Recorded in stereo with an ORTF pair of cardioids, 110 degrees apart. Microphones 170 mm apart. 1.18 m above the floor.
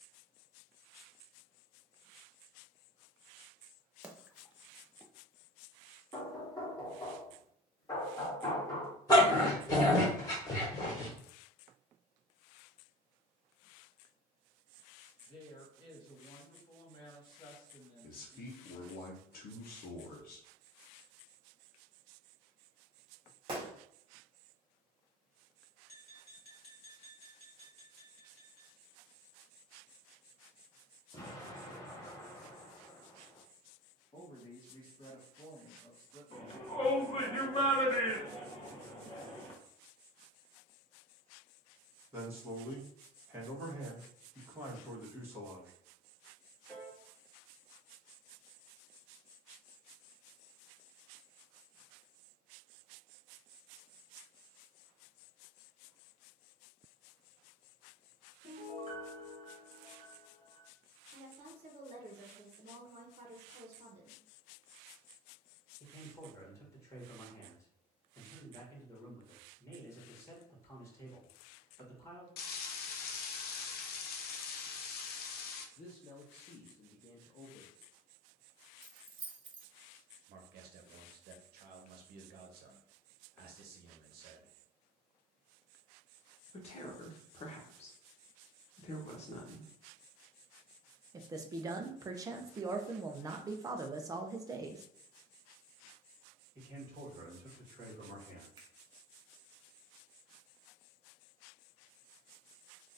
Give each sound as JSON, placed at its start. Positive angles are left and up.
{"t": 4.0, "sound": "a splash", "azimuth_deg": -5, "distance_m": 0.6}
{"t": 6.1, "sound": "knocking", "azimuth_deg": 20, "distance_m": 1.5}
{"t": 9.1, "sound": "a dog barking", "azimuth_deg": 25, "distance_m": 1.7}
{"t": 15.3, "sound": "a woman speaking", "azimuth_deg": 25, "distance_m": 1.8}
{"t": 18.0, "sound": "a man speaking", "azimuth_deg": 60, "distance_m": 0.8}
{"t": 23.5, "sound": "a gunshot", "azimuth_deg": -30, "distance_m": 1.6}
{"t": 25.9, "sound": "tapping", "azimuth_deg": 15, "distance_m": 1.9}
{"t": 31.1, "sound": "an explosion", "azimuth_deg": 20, "distance_m": 1.1}
{"t": 34.1, "sound": "a man speaking", "azimuth_deg": 30, "distance_m": 1.9}
{"t": 36.3, "sound": "a shout", "azimuth_deg": 30, "distance_m": 1.8}
{"t": 42.1, "sound": "a man speaking", "azimuth_deg": -15, "distance_m": 1.7}
{"t": 46.7, "sound": "a piano", "azimuth_deg": 0, "distance_m": 2.0}
{"t": 58.4, "sound": "a piano", "azimuth_deg": 35, "distance_m": 1.7}
{"t": 61.1, "sound": "a woman speaking", "azimuth_deg": -45, "distance_m": 1.1}
{"t": 65.8, "sound": "a man speaking", "azimuth_deg": 20, "distance_m": 1.7}
{"t": 72.4, "sound": "frying", "azimuth_deg": 65, "distance_m": 0.6}
{"t": 75.8, "sound": "a man speaking", "azimuth_deg": 40, "distance_m": 0.8}
{"t": 78.8, "sound": "keys jangling", "azimuth_deg": -30, "distance_m": 0.6}
{"t": 80.3, "sound": "a man speaking", "azimuth_deg": -65, "distance_m": 1.0}
{"t": 86.5, "sound": "a woman speaking", "azimuth_deg": 40, "distance_m": 1.1}
{"t": 91.1, "sound": "a man speaking", "azimuth_deg": -20, "distance_m": 0.6}
{"t": 96.5, "sound": "a man speaking", "azimuth_deg": -20, "distance_m": 1.8}
{"t": 98.6, "sound": "a finger snap", "azimuth_deg": -25, "distance_m": 0.8}